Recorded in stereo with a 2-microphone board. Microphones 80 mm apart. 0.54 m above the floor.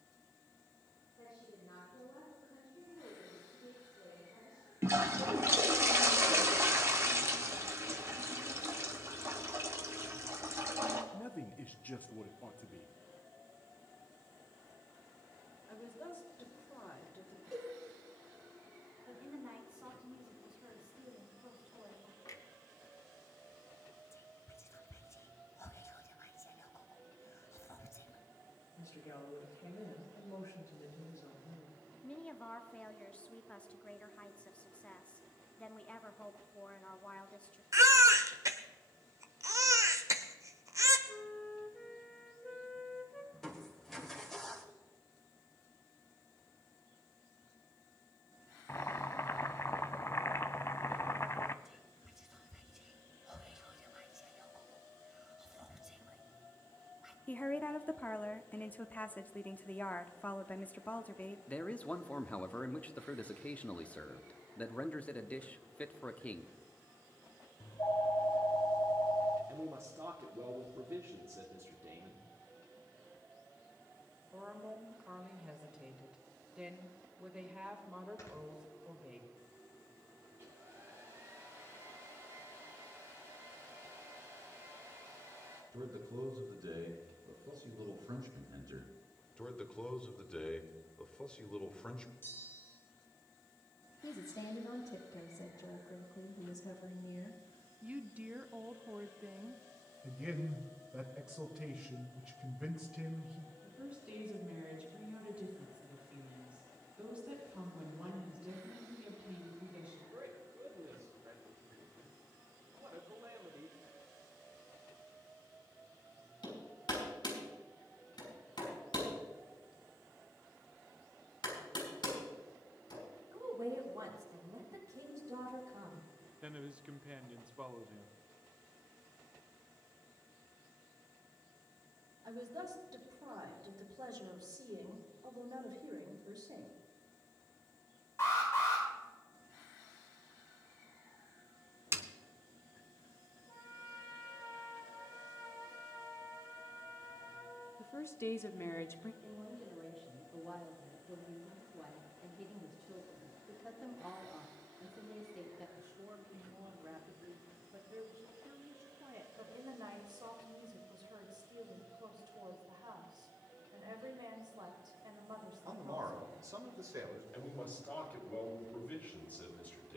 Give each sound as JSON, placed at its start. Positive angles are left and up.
{"t": 1.2, "sound": "a woman speaking", "side_deg": 60, "distance_m": 6.5}
{"t": 4.8, "sound": "a toilet flushing", "side_deg": -40, "distance_m": 1.3}
{"t": 11.1, "sound": "a man speaking", "side_deg": 20, "distance_m": 0.6}
{"t": 15.7, "sound": "a woman speaking", "side_deg": 25, "distance_m": 2.0}
{"t": 17.5, "sound": "a cowbell", "side_deg": 0, "distance_m": 7.0}
{"t": 19.1, "sound": "a woman speaking", "side_deg": -15, "distance_m": 5.5}
{"t": 22.2, "sound": "a clunk", "side_deg": 50, "distance_m": 1.0}
{"t": 24.1, "sound": "whispering", "side_deg": 35, "distance_m": 0.8}
{"t": 28.8, "sound": "a woman speaking", "side_deg": 45, "distance_m": 3.5}
{"t": 32.0, "sound": "a woman speaking", "side_deg": 15, "distance_m": 0.8}
{"t": 37.7, "sound": "a baby crying", "side_deg": -45, "distance_m": 0.8}
{"t": 41.1, "sound": "a flute", "side_deg": 10, "distance_m": 2.0}
{"t": 43.3, "sound": "crushing", "side_deg": 5, "distance_m": 2.0}
{"t": 48.7, "sound": "boiling", "side_deg": 35, "distance_m": 0.5}
{"t": 51.6, "sound": "whispering", "side_deg": -5, "distance_m": 1.4}
{"t": 57.3, "sound": "a woman speaking", "side_deg": 20, "distance_m": 0.6}
{"t": 61.5, "sound": "a man speaking", "side_deg": 20, "distance_m": 0.6}
{"t": 67.6, "sound": "a phone ringing", "side_deg": 65, "distance_m": 1.0}
{"t": 69.5, "sound": "a man speaking", "side_deg": -40, "distance_m": 1.4}
{"t": 74.3, "sound": "a woman speaking", "side_deg": -15, "distance_m": 2.5}
{"t": 78.2, "sound": "snoring", "side_deg": 45, "distance_m": 3.0}
{"t": 80.3, "sound": "a hair dryer", "side_deg": -30, "distance_m": 5.5}
{"t": 85.7, "sound": "a man speaking", "side_deg": -65, "distance_m": 5.5}
{"t": 89.4, "sound": "a man speaking", "side_deg": 10, "distance_m": 1.5}
{"t": 92.2, "sound": "a bell", "side_deg": 30, "distance_m": 1.9}
{"t": 94.0, "sound": "a woman speaking", "side_deg": 60, "distance_m": 2.5}
{"t": 97.8, "sound": "a woman speaking", "side_deg": -20, "distance_m": 0.8}
{"t": 100.0, "sound": "a man speaking", "side_deg": -10, "distance_m": 2.0}
{"t": 103.6, "sound": "a woman speaking", "side_deg": -15, "distance_m": 5.5}
{"t": 110.1, "sound": "a man speaking", "side_deg": -45, "distance_m": 1.6}
{"t": 116.4, "sound": "hammering", "side_deg": 80, "distance_m": 4.5}
{"t": 123.3, "sound": "a woman speaking", "side_deg": -50, "distance_m": 5.0}
{"t": 126.4, "sound": "a man speaking", "side_deg": -15, "distance_m": 0.7}
{"t": 132.2, "sound": "a woman speaking", "side_deg": -65, "distance_m": 4.0}
{"t": 138.2, "sound": "an alarm", "side_deg": 40, "distance_m": 7.0}
{"t": 141.9, "sound": "a snare drum", "side_deg": -35, "distance_m": 0.9}
{"t": 143.5, "sound": "a trumpet", "side_deg": 60, "distance_m": 5.0}
{"t": 147.8, "sound": "a woman speaking", "side_deg": 35, "distance_m": 0.8}
{"t": 149.2, "sound": "a woman speaking", "side_deg": 5, "distance_m": 1.5}
{"t": 155.8, "sound": "a man speaking", "side_deg": -40, "distance_m": 1.3}
{"t": 159.4, "sound": "a woman speaking", "side_deg": -70, "distance_m": 2.0}
{"t": 165.7, "sound": "a man speaking", "side_deg": -45, "distance_m": 2.5}
{"t": 167.3, "sound": "a man speaking", "side_deg": 25, "distance_m": 3.5}